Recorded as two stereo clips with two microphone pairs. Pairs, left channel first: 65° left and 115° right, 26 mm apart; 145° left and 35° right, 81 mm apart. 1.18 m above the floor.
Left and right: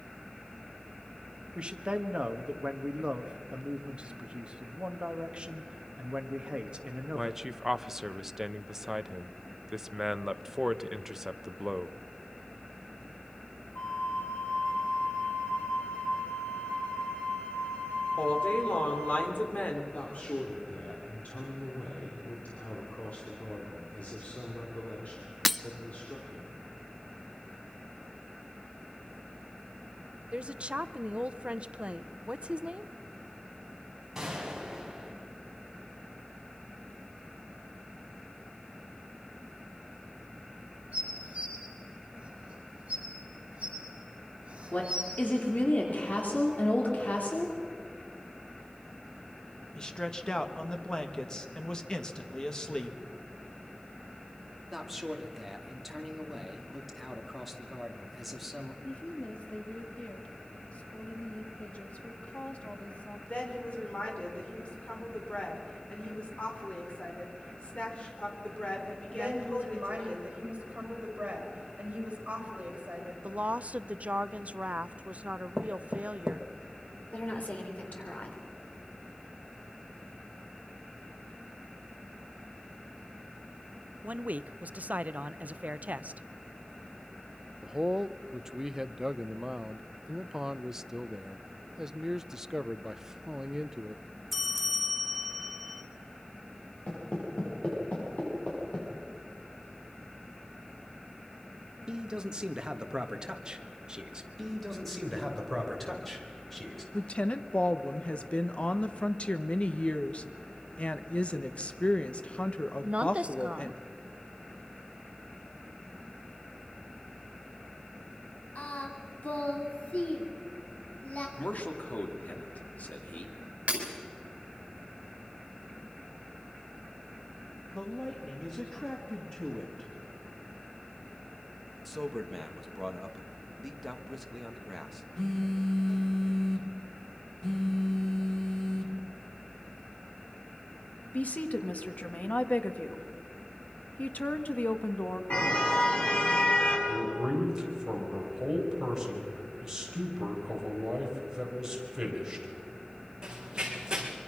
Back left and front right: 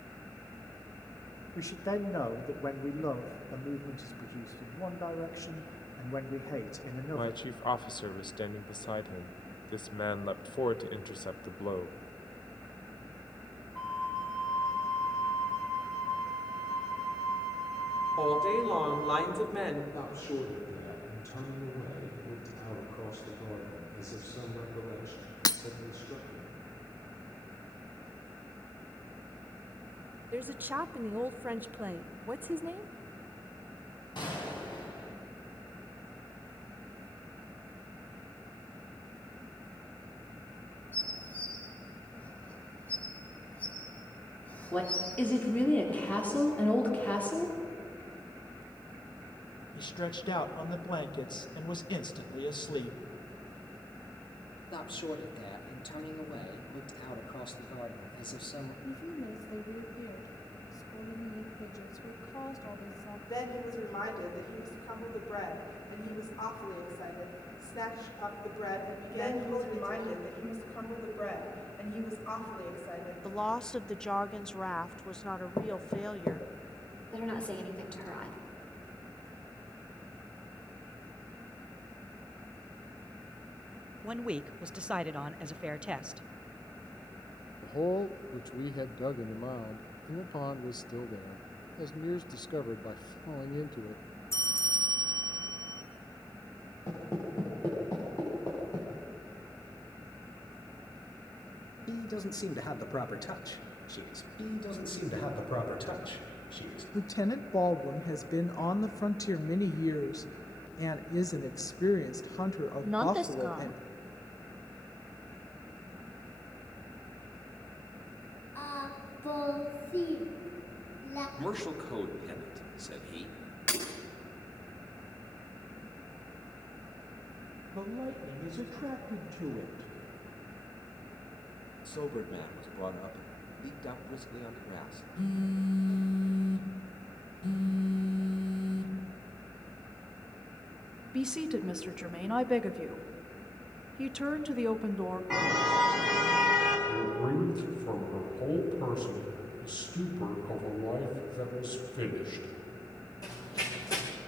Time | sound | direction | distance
1.6 | a man speaking | 170° right | 1.4 m
7.2 | a man speaking | 170° left | 0.7 m
13.8 | a flute | 50° left | 3.5 m
18.2 | a woman speaking | 50° left | 3 m
19.9 | a man speaking | 90° left | 2.5 m
25.4 | breaking glass | 155° left | 0.5 m
30.3 | a woman speaking | 95° right | 0.7 m
34.1 | a gunshot | 165° left | 5 m
40.9 | dishes clattering | 150° right | 7.5 m
44.7 | a woman speaking | 70° left | 3 m
49.8 | a man speaking | 125° left | 1.6 m
54.7 | a man speaking | 155° left | 2 m
58.8 | a woman speaking | 95° left | 1.8 m
63.3 | a woman speaking | 100° left | 4 m
69.2 | a woman speaking | 155° right | 6 m
73.2 | a woman speaking | 130° right | 0.6 m
75.6 | knocking | 175° left | 1.0 m
77.1 | a woman speaking | 65° left | 4 m
84.0 | a man speaking | 110° right | 0.5 m
87.6 | a man speaking | 175° left | 0.5 m
94.3 | a bell | 155° left | 1.1 m
96.9 | footsteps | 90° left | 9 m
101.9 | a man speaking | 175° right | 1.6 m
104.4 | a man speaking | 145° left | 4 m
106.9 | a woman speaking | 100° left | 1.1 m
112.8 | a woman speaking | 110° right | 0.8 m
118.5 | singing | 80° left | 2.5 m
121.4 | a man speaking | 50° left | 2 m
123.7 | breaking glass | 155° right | 5 m
127.7 | a man speaking | 5° left | 2 m
131.8 | a man speaking | 150° left | 1.6 m
135.2 | a phone buzzing | 135° left | 2 m
141.1 | a woman speaking | 45° left | 1.4 m
145.3 | a car horn | 50° left | 5.5 m
146.9 | a man speaking | 170° left | 5 m
153.2 | running footsteps | 175° right | 4.5 m